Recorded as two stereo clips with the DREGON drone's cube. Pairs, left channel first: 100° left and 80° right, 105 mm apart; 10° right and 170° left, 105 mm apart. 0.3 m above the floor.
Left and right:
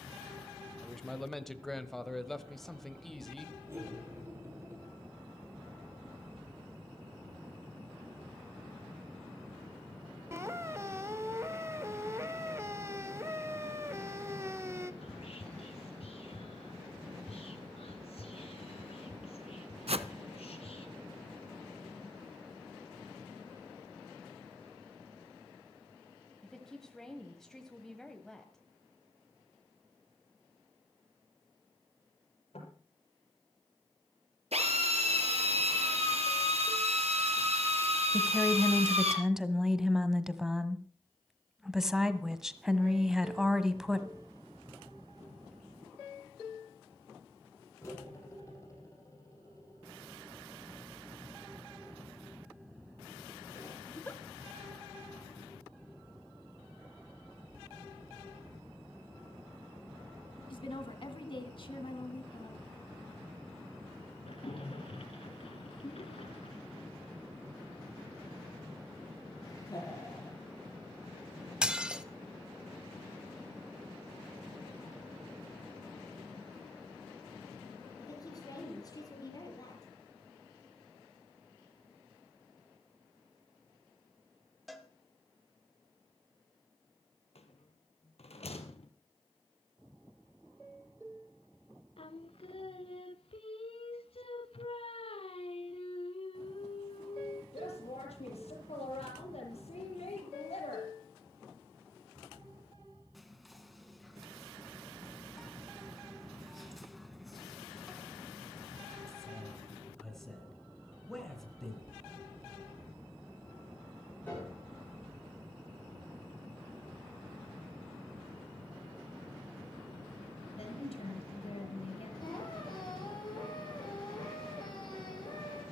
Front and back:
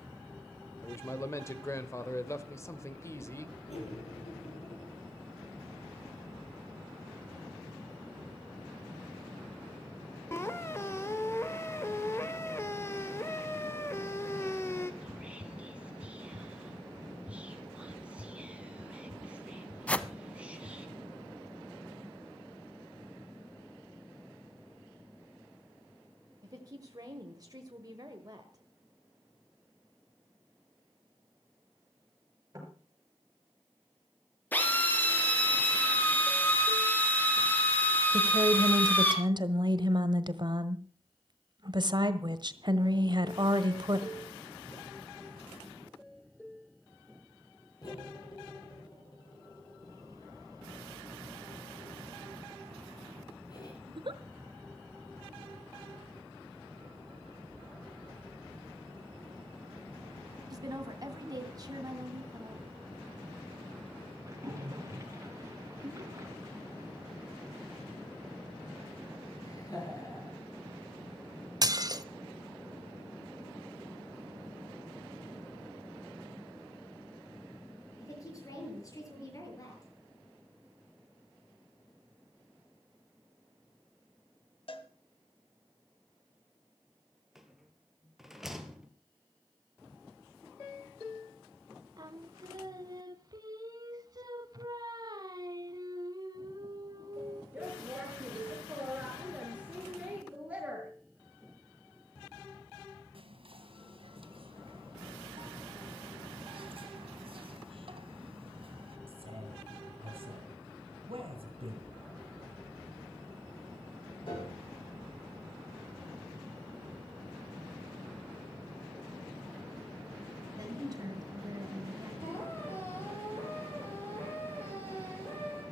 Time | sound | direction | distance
0.8 | a man speaking | 15° left | 1.2 m
3.7 | cutlery clinking | 15° right | 5.5 m
10.3 | a squeak | 50° right | 1.0 m
15.0 | whispering | 95° left | 3 m
19.9 | a whoosh | 90° right | 0.8 m
26.4 | a woman speaking | 175° right | 1.5 m
32.5 | knocking | 110° left | 6.5 m
34.5 | a drill | 80° right | 3.5 m
38.1 | a woman speaking | 165° right | 1.3 m
47.8 | cutlery clinking | 40° left | 6 m
53.9 | a giggle | 165° left | 1.0 m
60.5 | a woman speaking | 125° left | 2.5 m
64.3 | a splash | 110° left | 3 m
69.4 | laughter | 45° left | 7 m
71.6 | dishes clattering | 155° right | 0.7 m
78.0 | a woman speaking | 45° left | 7 m
84.7 | a cowbell | 10° left | 1.5 m
87.3 | a rattle | 85° left | 1.7 m
92.0 | singing | 120° left | 0.7 m
97.5 | a woman speaking | 95° left | 7 m
103.1 | whispering | 170° right | 2 m
109.1 | a man speaking | 170° right | 3 m
114.3 | a piano | 25° left | 10 m
120.6 | a woman speaking | 120° left | 5.5 m
122.2 | a squeak | 55° left | 9 m